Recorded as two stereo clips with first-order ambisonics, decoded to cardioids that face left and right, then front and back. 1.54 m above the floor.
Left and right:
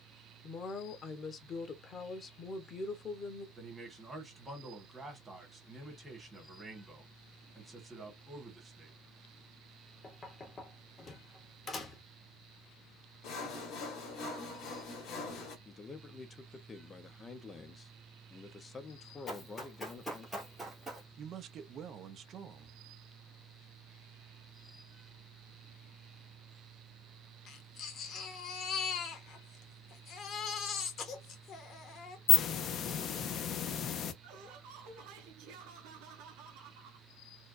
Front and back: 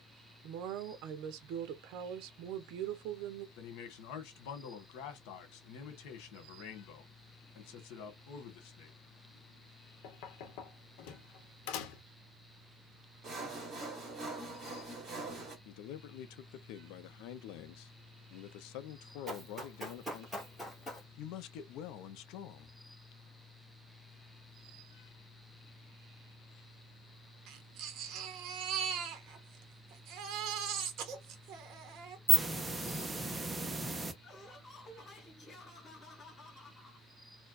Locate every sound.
0.4 s a woman speaking: 155° left, 0.8 m
3.6 s a man speaking: 10° right, 1.4 m
10.0 s knocking: 20° left, 0.9 m
13.2 s sawing: 115° left, 1.9 m
15.7 s a man speaking: 15° left, 0.6 m
19.3 s running footsteps: 130° left, 1.7 m; by 21.1 s 50° right, 1.7 m
21.2 s a man speaking: 35° right, 0.6 m
27.5 s a baby crying: 140° left, 1.0 m
32.3 s a hiss: 110° left, 0.5 m
34.2 s laughter: 80° right, 1.8 m